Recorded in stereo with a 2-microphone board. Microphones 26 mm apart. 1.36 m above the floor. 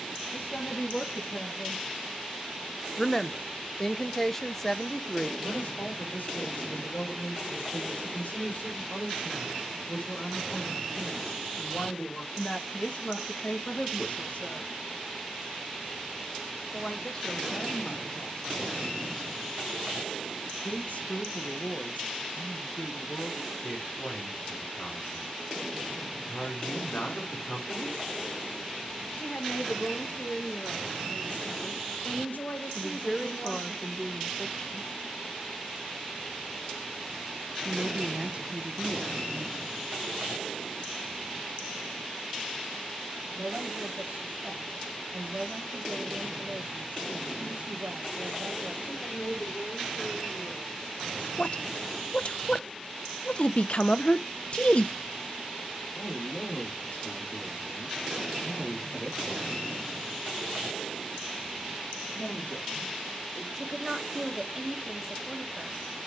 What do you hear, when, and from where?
0.3 s a woman speaking: 65° left (ahead or behind), 1.4 m
3.0 s a woman speaking: 15° left (ahead or behind), 0.7 m
5.4 s a man speaking: 75° left (ahead or behind), 4 m
12.4 s a woman speaking: 55° left (ahead or behind), 1.9 m
16.7 s a woman speaking: 30° left (ahead or behind), 2.5 m
20.6 s a woman speaking: 60° left (ahead or behind), 1.2 m
23.6 s a man speaking: 60° left (ahead or behind), 4.5 m
29.2 s a woman speaking: 65° left (ahead or behind), 1.9 m
32.8 s a woman speaking: 25° left (ahead or behind), 1.1 m
37.6 s a woman speaking: 40° right (ahead or behind), 1.1 m
43.4 s a woman speaking: 65° right (ahead or behind), 1.5 m
48.8 s a woman speaking: 65° left (ahead or behind), 5.5 m
51.4 s a woman speaking: 40° left (ahead or behind), 0.6 m
56.0 s a man speaking: 55° left (ahead or behind), 4 m
62.1 s a woman speaking: 85° left, 3 m
63.5 s a woman speaking: 10° right (ahead or behind), 1.9 m